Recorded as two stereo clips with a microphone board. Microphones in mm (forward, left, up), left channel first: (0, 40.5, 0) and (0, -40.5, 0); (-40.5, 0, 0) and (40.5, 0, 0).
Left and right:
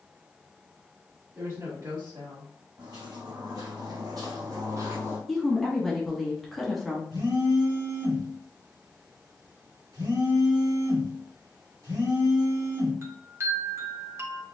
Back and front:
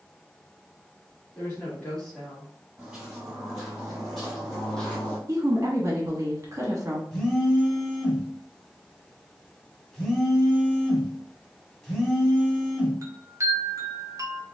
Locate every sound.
1.4 s a woman speaking: 125° right, 1.6 m; by 2.5 s 80° right, 2.0 m
2.8 s footsteps: 85° right, 2.0 m; by 5.2 s 115° right, 1.0 m
5.3 s a woman speaking: 5° left, 1.0 m
7.1 s a phone buzzing: 100° right, 1.2 m
13.0 s a chime: 40° right, 0.6 m